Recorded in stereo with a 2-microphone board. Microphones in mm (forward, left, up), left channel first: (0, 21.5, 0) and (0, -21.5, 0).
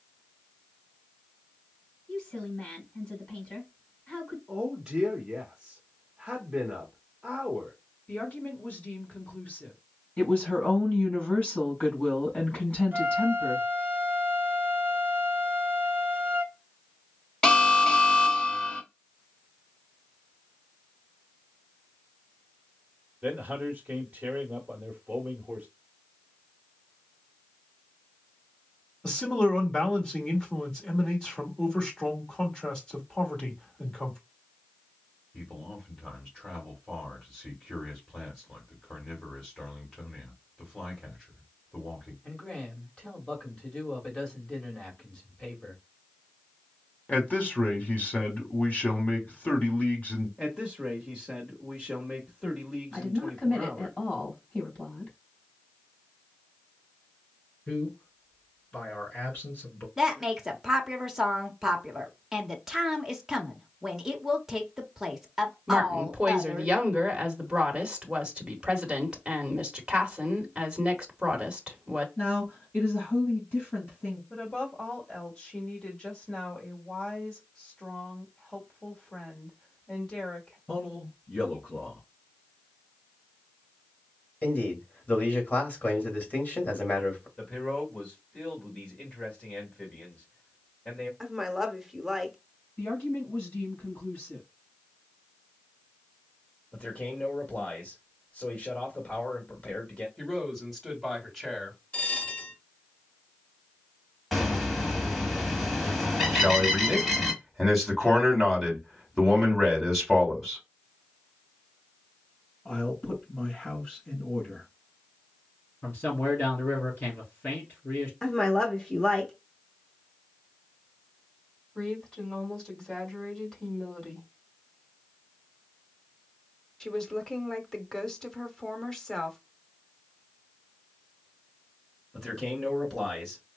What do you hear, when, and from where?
2.1 s a woman speaking: 25° left (ahead or behind), 3 m
4.5 s a man speaking: 15° right (ahead or behind), 1.2 m
8.1 s a woman speaking: 35° left (ahead or behind), 1.5 m
10.2 s a woman speaking: 40° left (ahead or behind), 3 m
12.9 s a flute: 45° right (ahead or behind), 1.3 m
17.4 s an alarm: 20° left (ahead or behind), 0.8 m
23.2 s a man speaking: 30° right (ahead or behind), 1.0 m
29.0 s a man speaking: 20° left (ahead or behind), 1.6 m
35.3 s a man speaking: 25° left (ahead or behind), 2 m
42.2 s a man speaking: 20° left (ahead or behind), 1.8 m
47.1 s a man speaking: 35° left (ahead or behind), 1.3 m
50.4 s a man speaking: 15° left (ahead or behind), 1.2 m
52.9 s a woman speaking: 30° left (ahead or behind), 3 m
57.7 s a man speaking: 50° left (ahead or behind), 3.5 m
60.0 s a woman speaking: 10° right (ahead or behind), 1.1 m
65.7 s a woman speaking: 20° right (ahead or behind), 1.3 m
72.2 s a woman speaking: 55° left (ahead or behind), 2.5 m
74.3 s a woman speaking: 25° left (ahead or behind), 1.7 m
80.7 s a man speaking: 45° left (ahead or behind), 2.5 m
84.4 s a man speaking: 35° left (ahead or behind), 1.8 m
87.4 s a man speaking: 30° left (ahead or behind), 1.7 m
91.2 s a woman speaking: 5° right (ahead or behind), 0.8 m
92.8 s a woman speaking: 40° left (ahead or behind), 3 m
96.7 s a man speaking: 25° left (ahead or behind), 1.5 m
100.2 s a man speaking: 5° left (ahead or behind), 2 m
101.9 s a bell: 35° left (ahead or behind), 1.0 m
104.3 s a bird: 5° left (ahead or behind), 1.5 m
106.3 s a man speaking: centre (ahead or behind), 1.9 m
112.7 s a man speaking: 35° left (ahead or behind), 3 m
115.8 s a man speaking: 50° left (ahead or behind), 3.5 m
118.2 s a woman speaking: 15° left (ahead or behind), 0.9 m
121.8 s a woman speaking: 15° left (ahead or behind), 2 m
126.8 s a woman speaking: 15° left (ahead or behind), 0.8 m
132.1 s a man speaking: 10° left (ahead or behind), 2.5 m